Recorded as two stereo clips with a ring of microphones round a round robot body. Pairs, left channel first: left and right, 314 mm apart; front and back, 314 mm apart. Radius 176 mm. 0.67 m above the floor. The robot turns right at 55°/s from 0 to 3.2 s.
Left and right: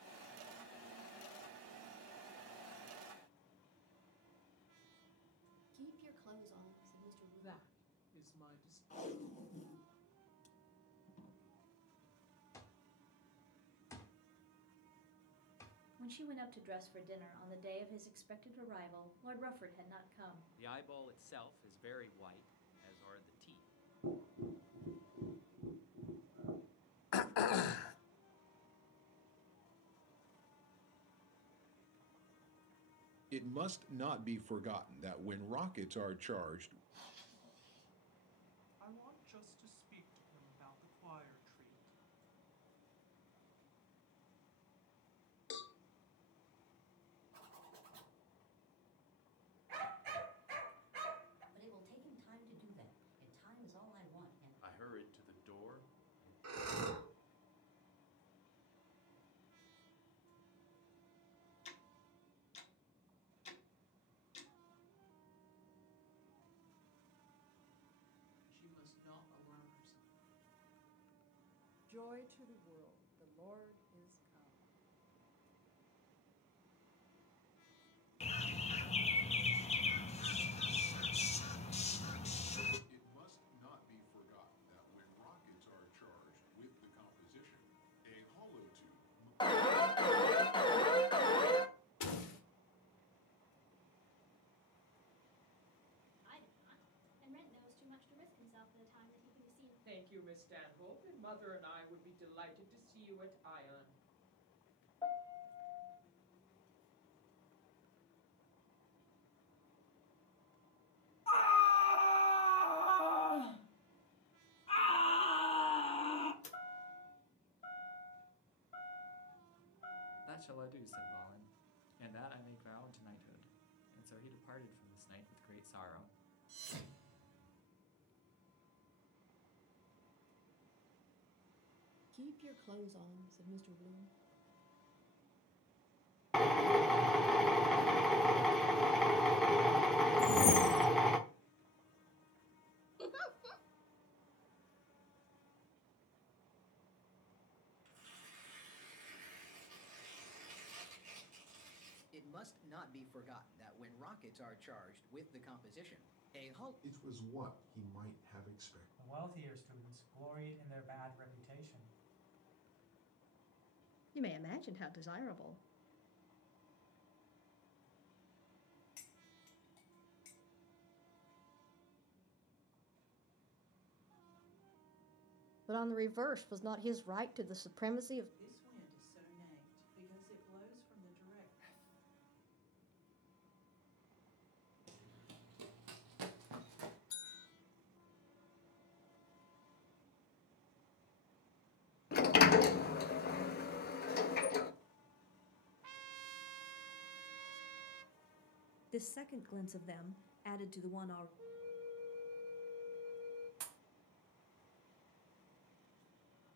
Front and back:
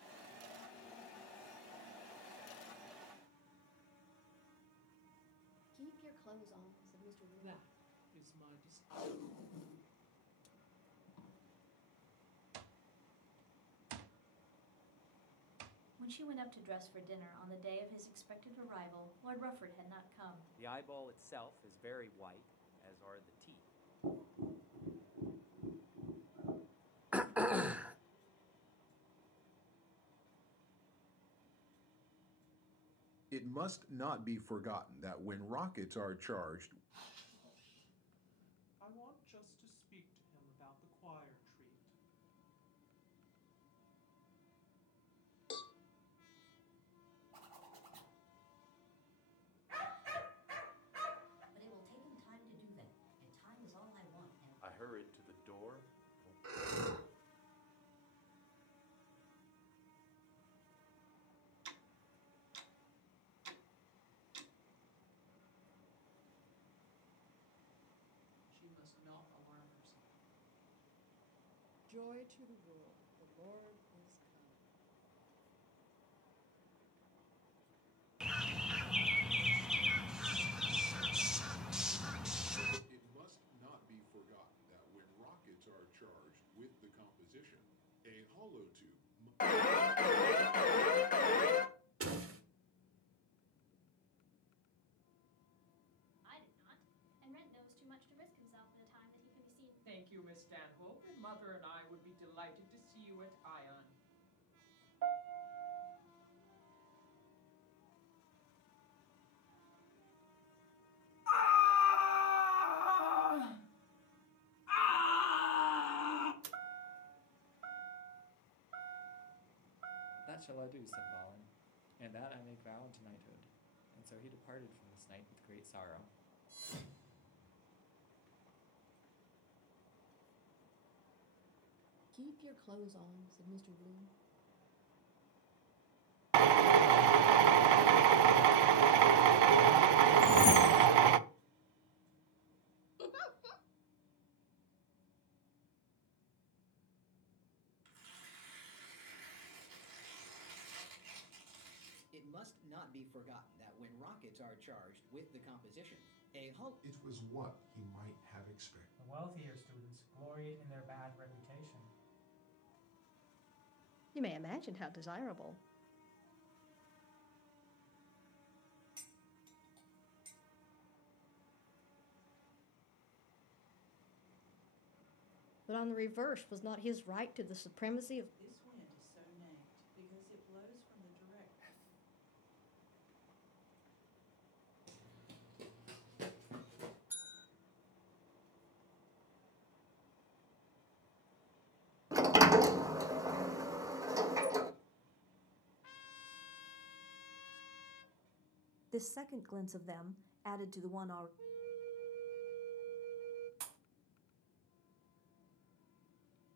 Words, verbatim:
Keep your clothes on, said Mister Wood. That is my decision. When she went up to dress for dinner on the day of his expected arrival, Lord Rufford had not come. The eyeball itself is very white, as are the teeth. It must not be forgotten that when rockets are charged... I want just to speak to him about the choir treat. But it will take him time to do that. And time is all I want now. I hurried to the door. She must not alarm herself. Joy to the world, the Lord is come. It must not be forgotten that when rockets are charged with the composition, a hollow tube... too much to risk himself for the time that he can be seen. Thank you, Miss Stanhope. Mother and I would be delighted to see you at Ion. Ah! Ah! That shall I do, said Balin, and that I make vow unto knighthood. And so he departed from this night with great sorrow. Keep your clothes on, said Mister Bloom. It must not be forgotten that when rockets are charged with the composition, a hull... It was what he might have expected. The wealthier students gloried in their bad reputation. You may imagine how desirable. But on the reverse, was not his right to the supremacy of... This wind is so nagged because it blows from the direct. This second glimpse of them, added to the one already.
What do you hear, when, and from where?
5.7 s a woman speaking: 90° right, 1.6 m
7.4 s a woman speaking: 155° left, 1.0 m
8.9 s tape being pulled: 25° left, 1.5 m
12.5 s an alarm clock: 170° left, 0.6 m
16.0 s a woman speaking: 150° right, 1.4 m
20.6 s a man speaking: 80° left, 0.7 m
24.0 s tapping: 145° right, 1.3 m
27.1 s throat clearing: 95° left, 0.6 m
33.3 s a man speaking: 115° right, 0.5 m
36.9 s breathing: 155° right, 3.5 m
38.8 s a woman speaking: 70° right, 1.6 m
45.5 s a cowbell: 65° left, 0.6 m
47.3 s a zipper: 155° right, 3.5 m
49.7 s a dog barking: 125° right, 3.5 m
51.5 s a woman speaking: 150° right, 4 m
54.6 s a man speaking: 80° left, 1.5 m
56.4 s breathing: 130° right, 1.9 m
61.6 s ticking: 160° left, 1.5 m
68.5 s a woman speaking: 135° right, 3.5 m
71.9 s a woman speaking: 165° right, 0.9 m
78.2 s a bird: 95° left, 0.8 m
82.9 s a man speaking: 115° left, 1.7 m
89.4 s an alarm: 30° left, 1.2 m
92.0 s a door slam: 130° left, 1.7 m
96.2 s a woman speaking: 160° right, 2.5 m
99.8 s a woman speaking: 150° right, 3 m
105.0 s a piano: 170° left, 1.1 m
111.3 s a scream: 20° left, 1.5 m
116.4 s a chime: 160° left, 1.1 m
120.2 s a man speaking: 60° left, 1.2 m
126.5 s a thud: 95° right, 3 m
132.1 s a woman speaking: 125° right, 0.9 m
136.3 s a drill: straight behind, 0.6 m
140.2 s a whoosh: 45° left, 1.6 m
143.0 s a giggle: straight ahead, 0.8 m
147.8 s tearing paper: 160° right, 2.5 m
152.1 s a man speaking: straight behind, 1.2 m
156.8 s a man speaking: 170° right, 2 m
159.0 s a man speaking: 105° right, 4 m
164.2 s a woman speaking: 90° left, 0.6 m
169.0 s cutlery clinking: 105° left, 1.2 m
175.7 s a woman speaking: 25° right, 0.5 m
178.4 s a woman speaking: 130° right, 3.5 m
181.6 s whispering: 80° left, 1.8 m
184.9 s running footsteps: 145° right, 0.7 m; by 187.0 s 105° right, 1.7 m
187.1 s a bell: 95° left, 1.7 m
192.1 s a sliding door: 110° left, 0.6 m
195.8 s a trumpet: 55° right, 0.7 m
198.9 s a woman speaking: 110° left, 0.7 m
201.4 s a flute: 145° right, 0.8 m
203.6 s a pop: 135° right, 0.7 m